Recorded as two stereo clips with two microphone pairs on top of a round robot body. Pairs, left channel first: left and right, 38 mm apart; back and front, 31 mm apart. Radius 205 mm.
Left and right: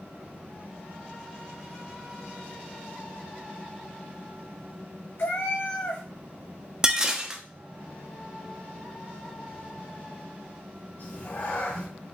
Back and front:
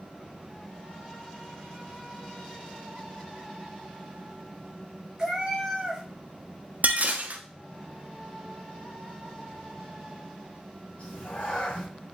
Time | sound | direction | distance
5.2 | a cat meowing | 70° left | 0.8 m
6.8 | dishes clattering | 20° right | 0.8 m
11.0 | a cat meowing | 140° left | 1.5 m